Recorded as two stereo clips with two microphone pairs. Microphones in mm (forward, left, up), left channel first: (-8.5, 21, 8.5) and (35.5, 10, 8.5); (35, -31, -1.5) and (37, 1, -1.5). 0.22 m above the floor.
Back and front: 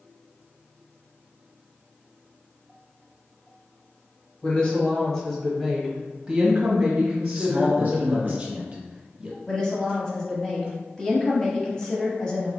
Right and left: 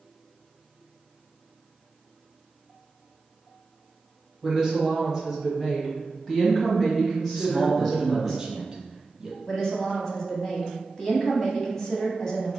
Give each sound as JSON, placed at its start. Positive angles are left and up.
{"t": 4.4, "sound": "a woman speaking", "azimuth_deg": 150, "distance_m": 1.6}
{"t": 7.3, "sound": "a man speaking", "azimuth_deg": 25, "distance_m": 1.2}
{"t": 9.5, "sound": "a woman speaking", "azimuth_deg": -150, "distance_m": 1.2}